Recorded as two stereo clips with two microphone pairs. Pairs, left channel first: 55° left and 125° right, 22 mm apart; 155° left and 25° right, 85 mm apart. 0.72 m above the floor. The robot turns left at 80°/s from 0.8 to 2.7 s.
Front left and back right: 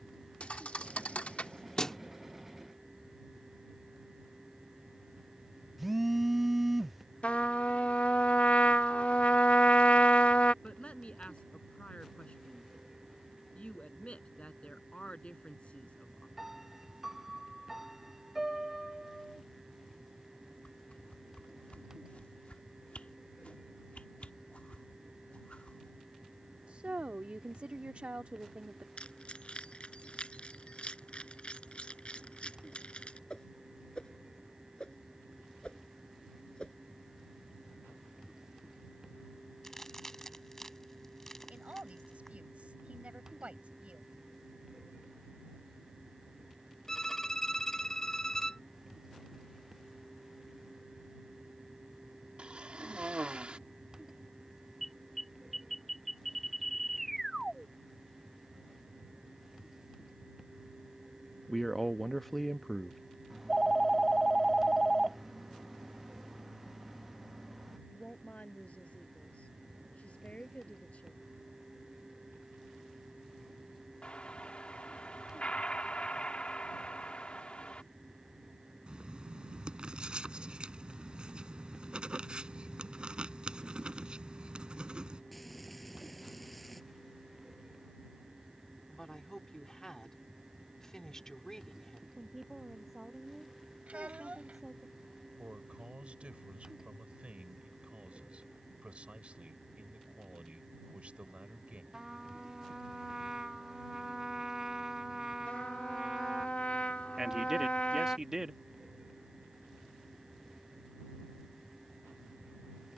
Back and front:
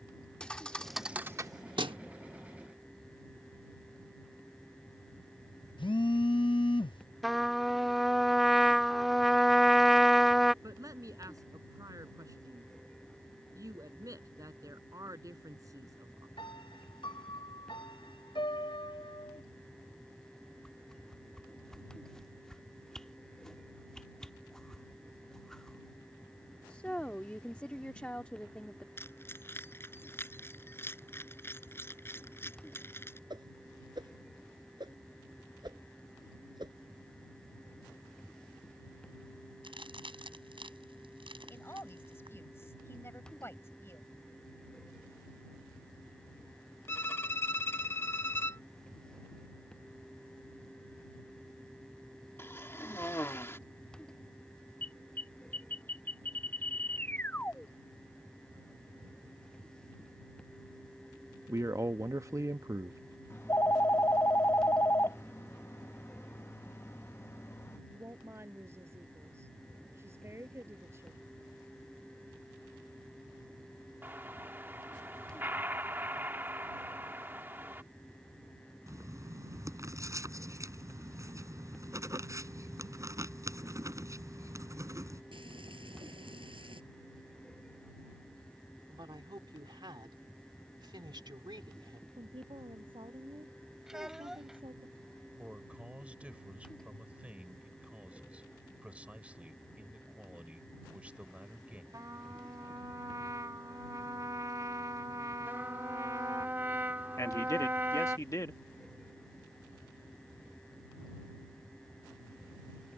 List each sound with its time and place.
0.4 s a thud: 75° left; by 2.0 s 20° right
5.8 s a phone buzzing: 145° left
7.2 s a trumpet: 65° left
10.6 s a man speaking: 25° left
16.4 s a piano: 155° left
20.6 s a whoosh: 70° left
26.7 s a woman speaking: 130° right
29.0 s keys jangling: 90° left
33.3 s a whoosh: 5° left
39.6 s a crack: 15° right
41.5 s a woman speaking: 145° right
46.9 s a violin: 105° left
52.4 s a cough: 150° right
54.8 s an alarm: 130° left
61.5 s a man speaking: 20° right
63.3 s a phone ringing: 150° left
67.9 s a woman speaking: 35° left
74.0 s an explosion: 35° left
78.9 s writing: 80° right
85.3 s frying: 30° right
88.9 s a woman speaking: 10° right
92.2 s a woman speaking: 35° right
93.9 s a child speaking: 110° right
95.4 s a man speaking: 100° right
101.9 s a trumpet: 60° right
105.5 s a trumpet: 40° left
107.2 s a man speaking: straight behind